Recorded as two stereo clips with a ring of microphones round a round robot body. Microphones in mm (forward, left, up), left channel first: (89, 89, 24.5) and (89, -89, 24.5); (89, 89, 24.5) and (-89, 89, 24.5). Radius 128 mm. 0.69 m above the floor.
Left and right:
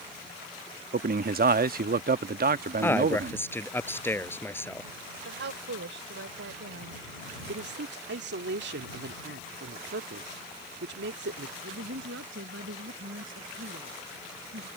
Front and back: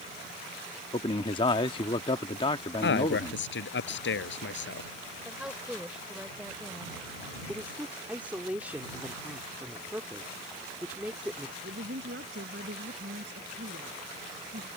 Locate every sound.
0.9 s a man speaking: 65° right
2.8 s a man speaking: 10° left
5.2 s a woman speaking: 95° right
7.5 s a man speaking: 100° right
11.6 s a woman speaking: 130° right